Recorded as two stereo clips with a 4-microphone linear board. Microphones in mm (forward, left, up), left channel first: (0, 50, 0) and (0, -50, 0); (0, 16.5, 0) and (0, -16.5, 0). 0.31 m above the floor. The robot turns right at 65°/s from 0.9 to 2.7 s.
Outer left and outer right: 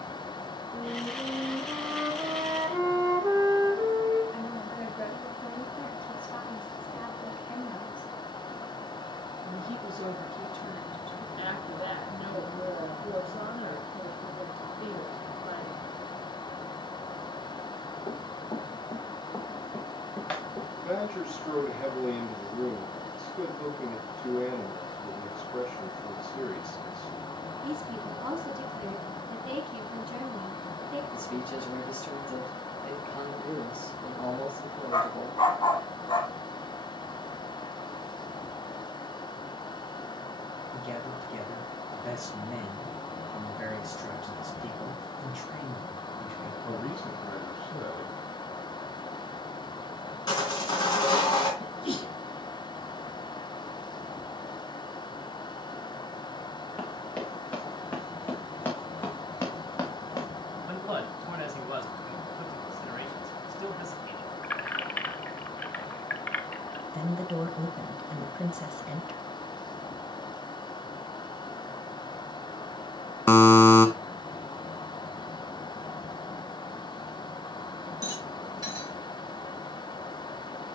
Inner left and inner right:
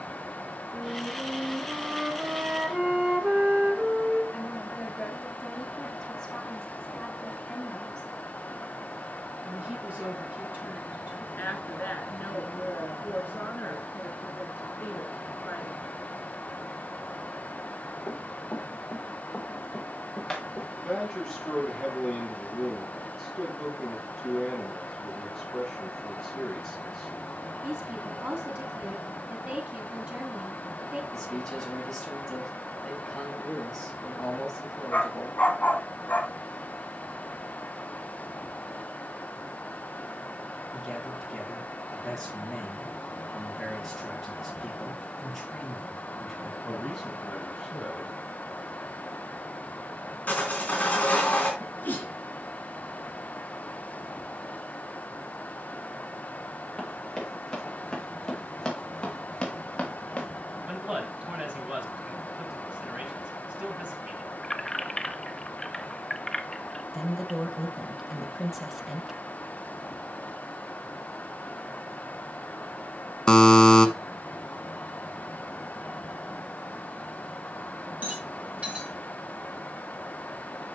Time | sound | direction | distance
0.7 | a flute | 135° left | 2.0 m
4.3 | a woman speaking | 15° left (ahead or behind) | 2.5 m
9.4 | a woman speaking | 50° right (ahead or behind) | 3 m
11.4 | a woman speaking | 65° left (ahead or behind) | 4 m
18.1 | running footsteps | 65° left (ahead or behind) | 1.7 m
20.8 | a man speaking | 5° left (ahead or behind) | 5.5 m
27.6 | a woman speaking | 60° right (ahead or behind) | 2 m
31.1 | a man speaking | 15° left (ahead or behind) | 6 m
34.9 | a dog barking | 50° left (ahead or behind) | 1.1 m
40.7 | a man speaking | centre (ahead or behind) | 5 m
46.6 | a man speaking | 10° left (ahead or behind) | 3 m
50.3 | sawing | 45° left (ahead or behind) | 4 m
51.6 | a sneeze | 65° left (ahead or behind) | 5.5 m
56.8 | running footsteps | 10° left (ahead or behind) | 5 m
60.7 | a man speaking | 35° right (ahead or behind) | 2.5 m
64.4 | keys jangling | 15° left (ahead or behind) | 0.8 m
66.9 | a woman speaking | 10° right (ahead or behind) | 1.4 m
73.3 | a buzzer | 20° left (ahead or behind) | 0.8 m
78.0 | a rattle | 40° right (ahead or behind) | 4.5 m